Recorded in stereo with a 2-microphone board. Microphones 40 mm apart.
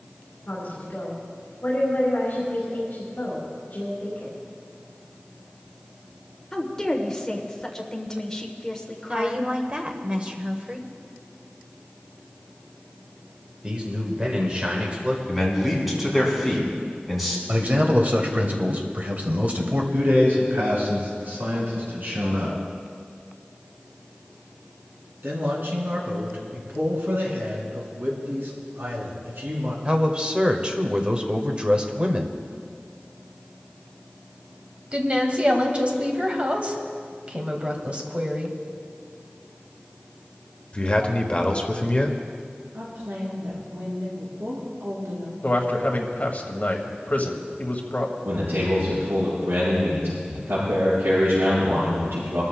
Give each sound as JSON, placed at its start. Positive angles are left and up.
{"t": 0.5, "sound": "a woman speaking", "side_deg": 55, "distance_m": 4.5}
{"t": 6.5, "sound": "a woman speaking", "side_deg": 15, "distance_m": 1.4}
{"t": 9.1, "sound": "a woman speaking", "side_deg": -30, "distance_m": 1.1}
{"t": 13.6, "sound": "a man speaking", "side_deg": -30, "distance_m": 1.7}
{"t": 15.3, "sound": "a man speaking", "side_deg": -5, "distance_m": 4.0}
{"t": 17.5, "sound": "a man speaking", "side_deg": -45, "distance_m": 1.7}
{"t": 19.9, "sound": "a man speaking", "side_deg": -55, "distance_m": 5.0}
{"t": 25.2, "sound": "a man speaking", "side_deg": -70, "distance_m": 4.0}
{"t": 29.9, "sound": "a man speaking", "side_deg": -25, "distance_m": 1.2}
{"t": 34.9, "sound": "a woman speaking", "side_deg": -30, "distance_m": 1.7}
{"t": 40.7, "sound": "a man speaking", "side_deg": 30, "distance_m": 1.2}
{"t": 42.7, "sound": "a woman speaking", "side_deg": -70, "distance_m": 5.0}
{"t": 45.4, "sound": "a man speaking", "side_deg": 45, "distance_m": 1.6}
{"t": 48.2, "sound": "a man speaking", "side_deg": -85, "distance_m": 6.0}